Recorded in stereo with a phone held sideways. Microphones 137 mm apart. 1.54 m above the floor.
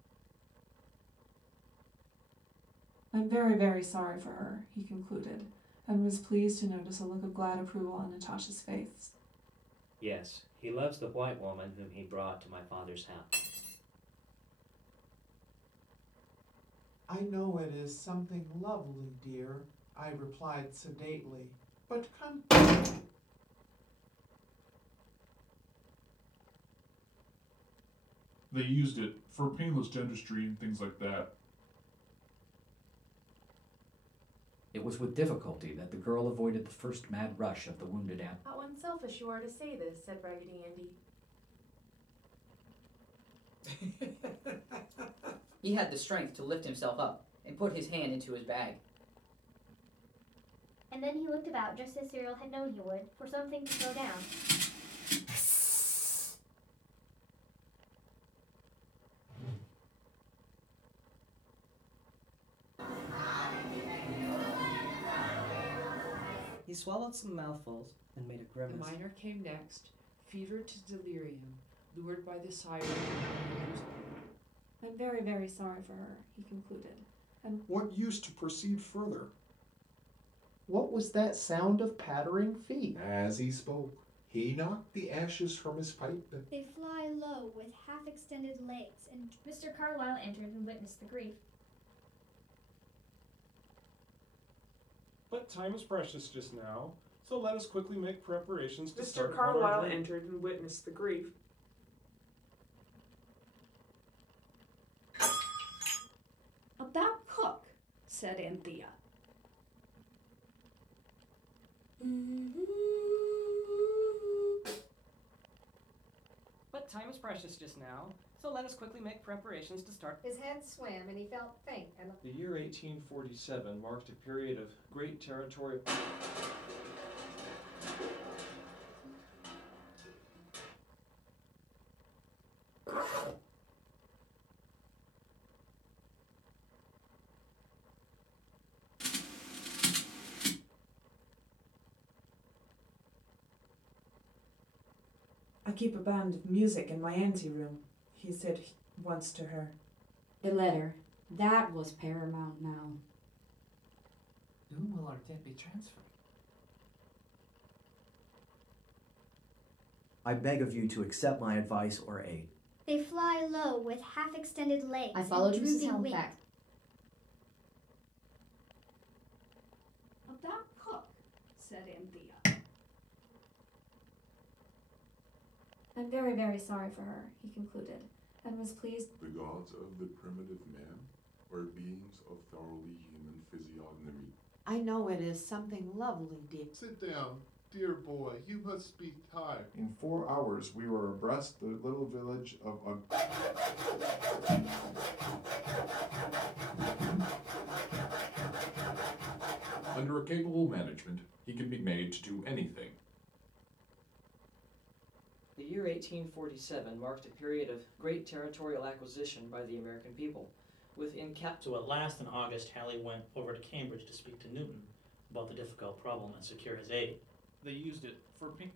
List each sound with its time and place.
3.1 s a woman speaking: 30° right (ahead or behind), 0.9 m
10.0 s a man speaking: 60° right (ahead or behind), 0.9 m
13.3 s cutlery clinking: 10° left (ahead or behind), 1.0 m
17.1 s a woman speaking: 20° left (ahead or behind), 0.9 m
22.5 s a door slam: 5° left (ahead or behind), 0.8 m
28.5 s a man speaking: 65° left (ahead or behind), 1.2 m
34.7 s a man speaking: centre (ahead or behind), 0.6 m
38.5 s a woman speaking: 20° right (ahead or behind), 0.9 m
43.6 s a giggle: 30° left (ahead or behind), 1.1 m
45.6 s a man speaking: 35° right (ahead or behind), 0.8 m
50.9 s a woman speaking: 20° right (ahead or behind), 0.7 m
53.7 s a bird: 75° right (ahead or behind), 0.9 m
55.3 s a hiss: 5° left (ahead or behind), 1.5 m
59.3 s a whoosh: 20° left (ahead or behind), 0.9 m
62.8 s singing: 30° right (ahead or behind), 0.5 m
66.7 s a man speaking: 50° right (ahead or behind), 0.6 m
68.7 s a woman speaking: 70° right (ahead or behind), 0.7 m
72.8 s an explosion: 5° left (ahead or behind), 0.8 m
74.8 s a woman speaking: 65° right (ahead or behind), 0.6 m
77.7 s a woman speaking: 50° left (ahead or behind), 0.6 m
80.7 s a woman speaking: 30° right (ahead or behind), 0.7 m
82.9 s a man speaking: 60° left (ahead or behind), 0.7 m
86.5 s a woman speaking: 55° right (ahead or behind), 0.7 m
89.5 s a woman speaking: 65° left (ahead or behind), 1.3 m
95.3 s a man speaking: 40° right (ahead or behind), 0.8 m
99.0 s a woman speaking: 15° left (ahead or behind), 0.8 m
105.1 s a bell: 30° right (ahead or behind), 1.5 m
106.8 s a woman speaking: 65° right (ahead or behind), 0.5 m
112.0 s singing: 20° left (ahead or behind), 1.1 m
114.7 s a snare drum: centre (ahead or behind), 1.4 m
116.7 s a man speaking: 10° right (ahead or behind), 0.7 m
120.2 s a woman speaking: 15° left (ahead or behind), 1.0 m
122.2 s a man speaking: 40° left (ahead or behind), 0.6 m
125.9 s crushing: 10° right (ahead or behind), 0.9 m
132.9 s a zipper: 40° right (ahead or behind), 0.7 m
139.0 s a bird: 5° left (ahead or behind), 0.6 m
145.7 s a woman speaking: 60° right (ahead or behind), 0.8 m
150.4 s a woman speaking: 50° right (ahead or behind), 0.7 m
154.7 s a man speaking: 35° left (ahead or behind), 0.7 m
160.2 s a man speaking: 20° left (ahead or behind), 0.6 m
162.9 s a woman speaking: 5° right (ahead or behind), 0.7 m
165.1 s a woman speaking: 40° right (ahead or behind), 0.5 m
170.3 s a woman speaking: 70° left (ahead or behind), 1.2 m
172.4 s tapping: 70° left (ahead or behind), 0.5 m
175.9 s a woman speaking: 65° left (ahead or behind), 1.1 m
179.1 s a man speaking: 5° right (ahead or behind), 0.8 m
184.7 s a woman speaking: 10° right (ahead or behind), 0.7 m
186.7 s a man speaking: 35° left (ahead or behind), 0.7 m
189.7 s a man speaking: 70° left (ahead or behind), 0.9 m
193.1 s scissors: 35° right (ahead or behind), 1.5 m
199.9 s a man speaking: 15° left (ahead or behind), 0.9 m
205.6 s a man speaking: 30° left (ahead or behind), 0.8 m
211.6 s a man speaking: 65° left (ahead or behind), 1.0 m
217.6 s a man speaking: 60° right (ahead or behind), 0.6 m